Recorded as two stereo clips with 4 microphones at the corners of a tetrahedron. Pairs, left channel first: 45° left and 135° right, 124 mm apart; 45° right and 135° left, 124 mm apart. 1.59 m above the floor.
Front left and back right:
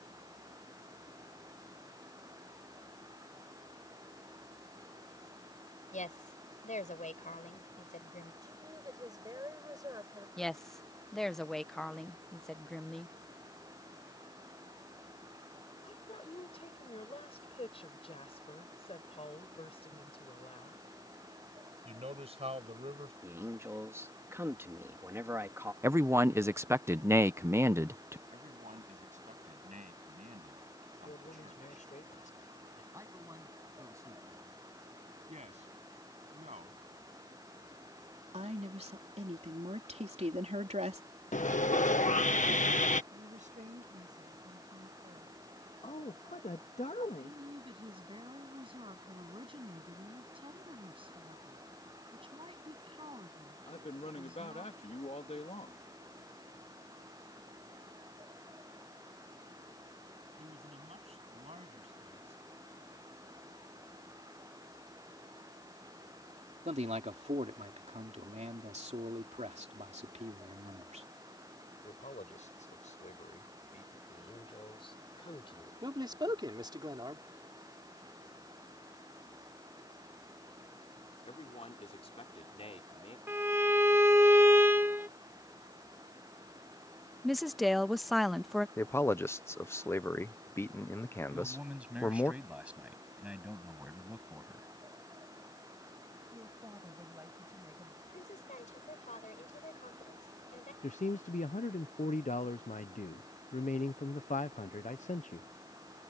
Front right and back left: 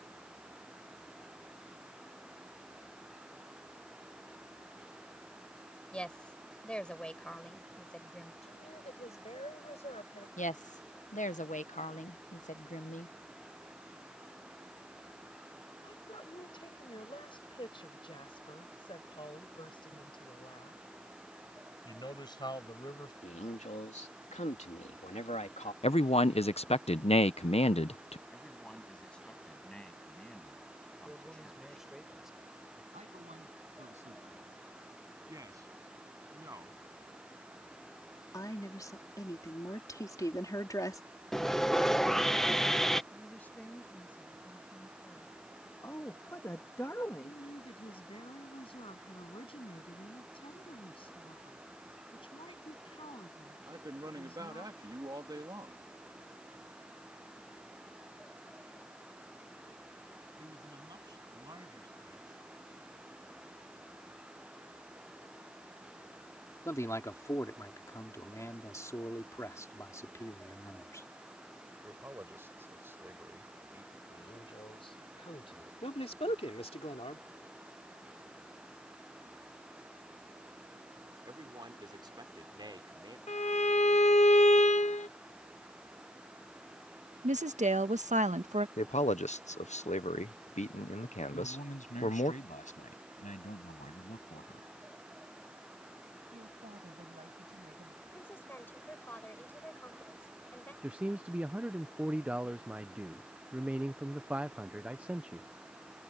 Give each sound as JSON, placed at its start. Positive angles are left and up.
{"t": 5.9, "sound": "a woman speaking", "azimuth_deg": 35}
{"t": 8.4, "sound": "a woman speaking", "azimuth_deg": -75}
{"t": 10.4, "sound": "a woman speaking", "azimuth_deg": -40}
{"t": 15.8, "sound": "a woman speaking", "azimuth_deg": 5}
{"t": 21.9, "sound": "a man speaking", "azimuth_deg": -100}
{"t": 23.2, "sound": "a man speaking", "azimuth_deg": -65}
{"t": 25.8, "sound": "a man speaking", "azimuth_deg": -70}
{"t": 28.3, "sound": "a man speaking", "azimuth_deg": -130}
{"t": 31.0, "sound": "a man speaking", "azimuth_deg": 50}
{"t": 32.9, "sound": "a man speaking", "azimuth_deg": 160}
{"t": 35.3, "sound": "a man speaking", "azimuth_deg": -160}
{"t": 38.3, "sound": "a woman speaking", "azimuth_deg": -105}
{"t": 41.3, "sound": "sawing", "azimuth_deg": 40}
{"t": 43.1, "sound": "a woman speaking", "azimuth_deg": -125}
{"t": 45.8, "sound": "a woman speaking", "azimuth_deg": 25}
{"t": 47.2, "sound": "a woman speaking", "azimuth_deg": -90}
{"t": 53.7, "sound": "a man speaking", "azimuth_deg": 75}
{"t": 60.4, "sound": "a man speaking", "azimuth_deg": -170}
{"t": 66.7, "sound": "a man speaking", "azimuth_deg": -110}
{"t": 71.8, "sound": "a man speaking", "azimuth_deg": 65}
{"t": 74.1, "sound": "a man speaking", "azimuth_deg": 0}
{"t": 75.8, "sound": "a man speaking", "azimuth_deg": -80}
{"t": 81.2, "sound": "a man speaking", "azimuth_deg": 80}
{"t": 83.3, "sound": "a violin", "azimuth_deg": -65}
{"t": 87.2, "sound": "a woman speaking", "azimuth_deg": 135}
{"t": 88.8, "sound": "a man speaking", "azimuth_deg": -25}
{"t": 91.3, "sound": "a man speaking", "azimuth_deg": -55}
{"t": 96.3, "sound": "a woman speaking", "azimuth_deg": 160}
{"t": 98.0, "sound": "a woman speaking", "azimuth_deg": 30}
{"t": 100.8, "sound": "a man speaking", "azimuth_deg": 55}